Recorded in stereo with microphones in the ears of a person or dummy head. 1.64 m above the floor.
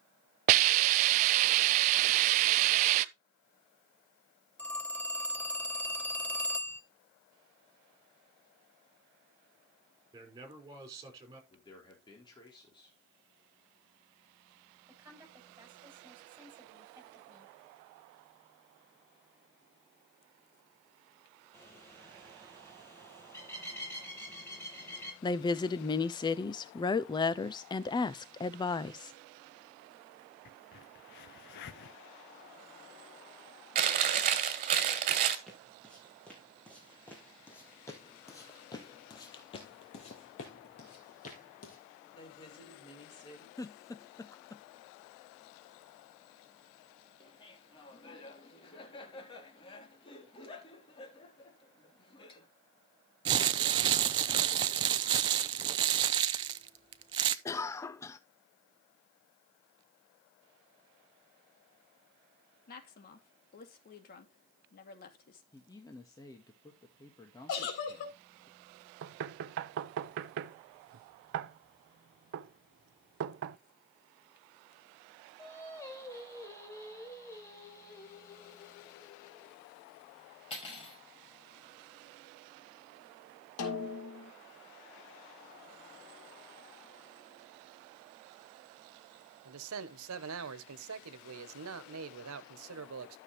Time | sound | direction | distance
0.5 | a hiss | 45° right (ahead or behind) | 0.6 m
4.6 | a phone ringing | 5° left (ahead or behind) | 0.9 m
10.1 | a man speaking | 25° right (ahead or behind) | 6 m
11.5 | a man speaking | 25° left (ahead or behind) | 3.5 m
14.9 | a woman speaking | 15° right (ahead or behind) | 7 m
21.5 | a bird | 15° left (ahead or behind) | 6.5 m
25.2 | a woman speaking | 15° left (ahead or behind) | 0.6 m
30.4 | a crack | 45° left (ahead or behind) | 0.8 m
33.8 | chewing | 45° right (ahead or behind) | 2 m
35.5 | footsteps | 5° left (ahead or behind) | 4.5 m
42.1 | a woman speaking | 25° left (ahead or behind) | 5 m
43.6 | a giggle | 20° left (ahead or behind) | 0.7 m
47.2 | laughter | 30° left (ahead or behind) | 3 m
53.2 | crumpling | 30° right (ahead or behind) | 0.6 m
57.5 | a cough | 10° left (ahead or behind) | 0.8 m
62.7 | a woman speaking | 55° left (ahead or behind) | 2.5 m
65.5 | a man speaking | 20° left (ahead or behind) | 1.9 m
67.5 | a giggle | 55° left (ahead or behind) | 1.9 m
69.0 | knocking | 55° right (ahead or behind) | 0.6 m
75.4 | singing | 15° left (ahead or behind) | 3.5 m
80.5 | cutlery clinking | 35° left (ahead or behind) | 6 m
83.6 | a snare drum | 85° left | 3 m
89.5 | a man speaking | 80° right | 1.3 m